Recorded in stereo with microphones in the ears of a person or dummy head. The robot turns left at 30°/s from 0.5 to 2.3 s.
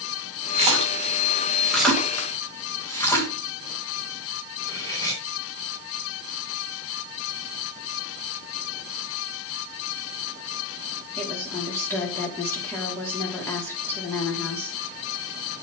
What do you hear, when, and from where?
0.5 s a splash: 35° right (ahead or behind), 3 m; by 3.3 s 15° left (ahead or behind), 3 m
4.6 s cutlery clinking: 20° left (ahead or behind), 3.5 m
11.2 s a woman speaking: 15° left (ahead or behind), 5 m